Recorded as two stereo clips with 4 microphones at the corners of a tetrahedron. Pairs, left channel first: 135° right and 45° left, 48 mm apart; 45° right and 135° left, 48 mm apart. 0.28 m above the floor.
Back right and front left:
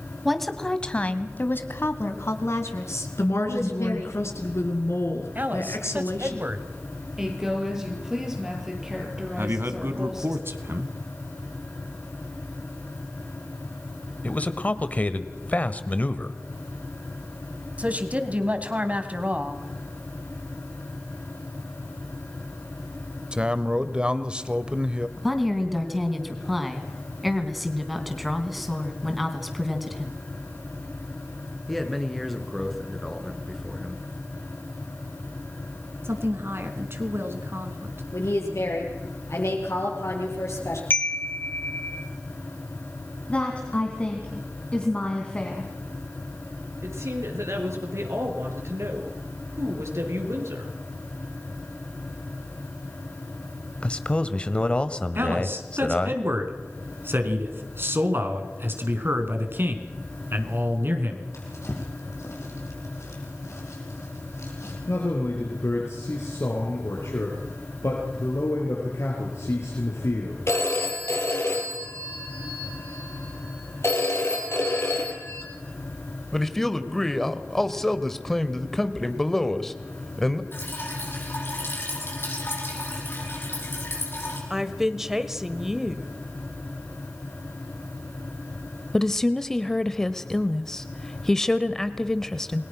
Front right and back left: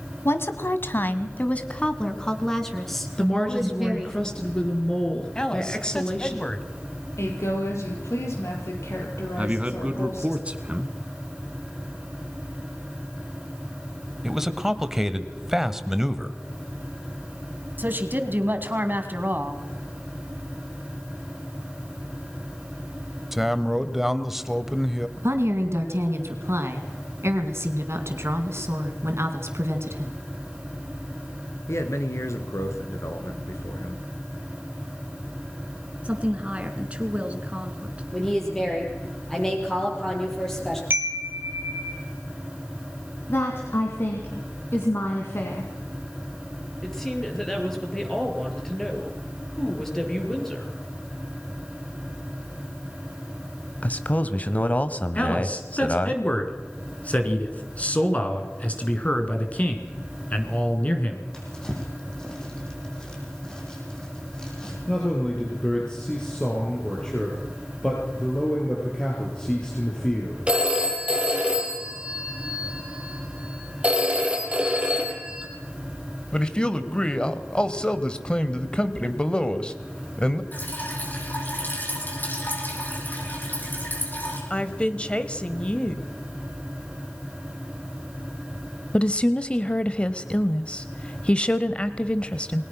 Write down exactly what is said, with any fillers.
Once upon a time, there was a cobbler called Lazarus. The margins were encrusted with a mole. Alice, by exhalation. That's Edward. A go-as-you-please method characterizes. Have you had good reports of him? It was a complicated, fast maneuver. So she didn't do much harm after all. Sam rode down the sloping hill. Upon hearing D'Artagnan's reply, Aramis seemed about to draw his sword when Athos prevented him. He had many years of growth and development before him. Something higher than two wills in conflict. When he is buried, I may call upon you for a special... That, I think, is my affair. It seemed that that was what they all wanted to know. Who was W. Windsor? I suppose we shall know it all someday. Alice, that's I. Edward, said Edith, so loud as to be heard by the king and all near him. Not only did the birds cease song or chirp, but the lowing of the cattle ceased in the field. But if you'll agree, I'll, I'll sell this claim to the company below us, and... I've been chasing you. But as soon as he heard of his illness, he showed an active interest in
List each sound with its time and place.
0.2 s a woman speaking: 40° right, 2 m; by 4.2 s 140° right, 4.5 m
3.2 s a woman speaking: 115° right, 4 m
5.3 s a man speaking: 20° left, 1.9 m
7.2 s a woman speaking: 35° right, 7 m
9.4 s a man speaking: 75° left, 2 m
14.2 s a man speaking: 150° right, 1.3 m
17.8 s a woman speaking: 100° left, 2.5 m
23.3 s a man speaking: 60° left, 1.1 m
25.2 s a woman speaking: 135° left, 3.5 m
31.7 s a man speaking: 45° right, 3 m
36.0 s a woman speaking: 75° left, 3 m
38.1 s a woman speaking: 125° right, 8.5 m
40.9 s a chime: 175° left, 3.5 m
43.3 s a woman speaking: 70° right, 3 m
46.8 s a woman speaking: 35° left, 5.5 m
53.8 s a man speaking: 75° right, 1.4 m
55.1 s a man speaking: 15° left, 3.5 m
61.3 s a drawer: 120° right, 7 m
64.9 s a man speaking: 120° right, 5 m
70.5 s a phone ringing: 160° right, 4.5 m
76.3 s a man speaking: 60° right, 1.5 m
80.5 s dripping: 95° right, 8.5 m
84.5 s a woman speaking: 20° right, 1.4 m
88.9 s a woman speaking: 60° right, 0.9 m